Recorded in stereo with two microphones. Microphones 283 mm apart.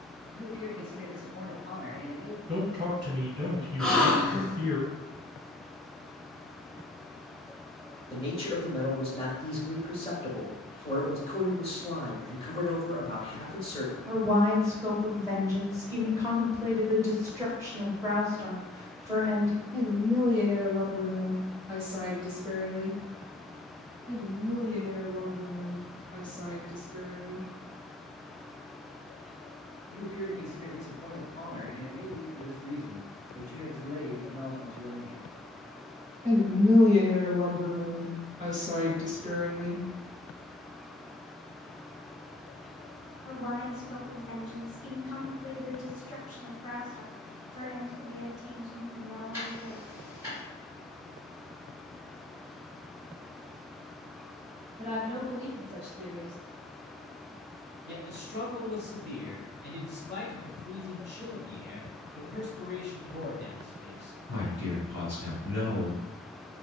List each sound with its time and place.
0.3 s a man speaking: 10° left (ahead or behind), 1.2 m; by 2.4 s 40° left (ahead or behind), 1.9 m
2.5 s a man speaking: 15° right (ahead or behind), 1.3 m
3.8 s a gasp: centre (ahead or behind), 0.6 m
8.1 s a man speaking: 20° left (ahead or behind), 0.9 m
14.1 s a woman speaking: 10° right (ahead or behind), 0.9 m
19.7 s a woman speaking: 5° right (ahead or behind), 1.2 m
24.1 s a woman speaking: 25° right (ahead or behind), 1.2 m
29.9 s a man speaking: 25° left (ahead or behind), 1.0 m
36.2 s a woman speaking: 25° right (ahead or behind), 1.1 m
43.2 s a woman speaking: 25° left (ahead or behind), 1.9 m
49.3 s ticking: 5° right (ahead or behind), 1.7 m
54.8 s a woman speaking: 25° right (ahead or behind), 1.2 m
57.9 s a man speaking: 35° left (ahead or behind), 1.1 m
64.3 s a man speaking: 45° left (ahead or behind), 1.8 m